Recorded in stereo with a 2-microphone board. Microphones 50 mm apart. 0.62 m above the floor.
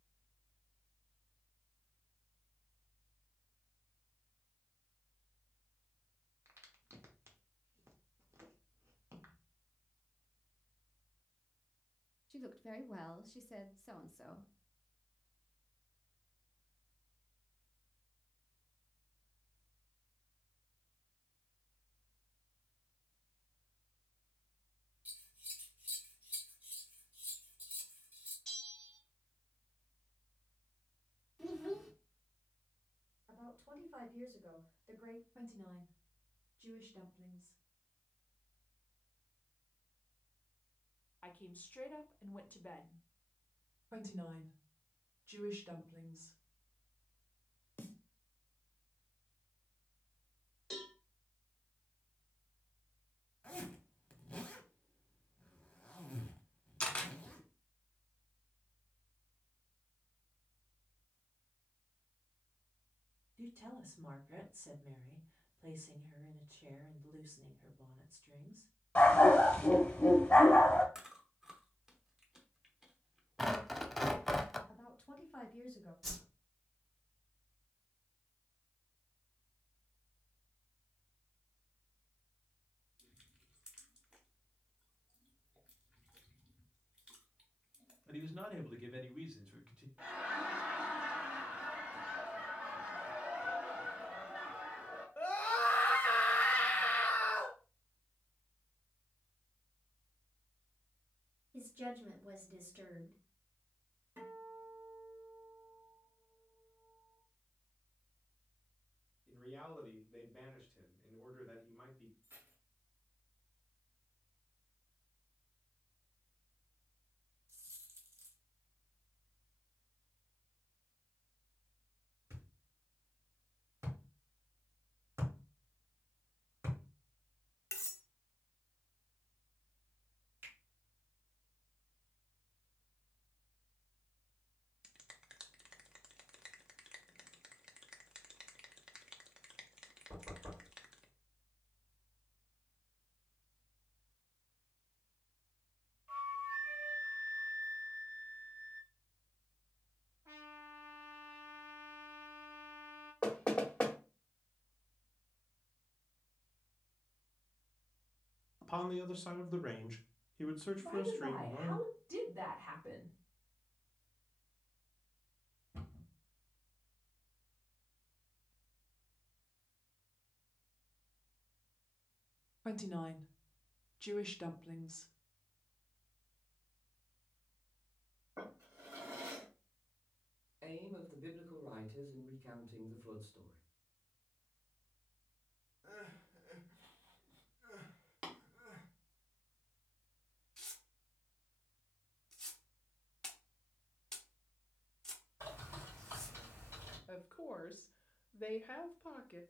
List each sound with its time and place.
6.5 s a crack: 60° right (ahead or behind), 0.8 m
12.3 s a woman speaking: 5° left (ahead or behind), 0.6 m
25.1 s scissors: 35° right (ahead or behind), 1.6 m
28.4 s a bell: 10° left (ahead or behind), 1.7 m
31.4 s a child speaking: centre (ahead or behind), 1.2 m
33.3 s a woman speaking: 60° right (ahead or behind), 2.5 m
35.4 s a woman speaking: 50° right (ahead or behind), 1.4 m
41.2 s a woman speaking: 30° left (ahead or behind), 0.6 m
43.9 s a woman speaking: 70° right (ahead or behind), 1.8 m
47.8 s a snare drum: 40° left (ahead or behind), 0.5 m
50.7 s a cowbell: 5° left (ahead or behind), 1.1 m
53.4 s a zipper: 20° left (ahead or behind), 0.8 m
56.8 s a camera shutter: 20° left (ahead or behind), 1.0 m
63.4 s a woman speaking: 60° right (ahead or behind), 2 m
69.0 s a dog barking: 25° left (ahead or behind), 1.0 m
71.0 s chewing: 10° right (ahead or behind), 0.9 m
73.4 s tearing paper: centre (ahead or behind), 0.5 m
74.7 s a woman speaking: 20° left (ahead or behind), 1.1 m
76.0 s a whoosh: centre (ahead or behind), 1.1 m
83.0 s crushing: 15° right (ahead or behind), 1.4 m
88.1 s a man speaking: 20° right (ahead or behind), 1.1 m
90.0 s laughter: 30° right (ahead or behind), 1.4 m
95.2 s a scream: 25° left (ahead or behind), 0.8 m
101.5 s a woman speaking: 45° right (ahead or behind), 1.7 m
104.2 s a guitar: 50° right (ahead or behind), 1.6 m
109.3 s a man speaking: 5° right (ahead or behind), 1.6 m
112.2 s keys jangling: 55° right (ahead or behind), 2.5 m
117.5 s a dropped coin: 60° right (ahead or behind), 1.0 m
122.3 s a thud: 70° right (ahead or behind), 2.5 m
127.7 s cutlery clinking: 70° left (ahead or behind), 0.6 m
130.4 s a finger snap: 50° right (ahead or behind), 2.5 m
134.8 s a finger snap: 20° right (ahead or behind), 0.5 m
140.1 s knocking: 75° right (ahead or behind), 3 m
146.1 s a flute: 30° right (ahead or behind), 1.4 m
150.2 s a trumpet: 80° right, 2.5 m
153.2 s knocking: 20° left (ahead or behind), 0.8 m
158.6 s a man speaking: 10° left (ahead or behind), 0.7 m
160.8 s a woman speaking: 65° right (ahead or behind), 1.7 m
165.7 s a cupboard door: 60° right (ahead or behind), 2.5 m
172.7 s a woman speaking: 10° left (ahead or behind), 0.6 m
178.4 s a drawer: 80° right, 2.5 m
180.6 s a man speaking: 60° right (ahead or behind), 2 m
185.8 s crying: 70° right (ahead or behind), 1.5 m
188.2 s tapping: 25° right (ahead or behind), 1.3 m
190.6 s tearing paper: 10° left (ahead or behind), 0.8 m
195.4 s a bird: 70° right (ahead or behind), 3 m
197.1 s a woman speaking: 30° left (ahead or behind), 0.6 m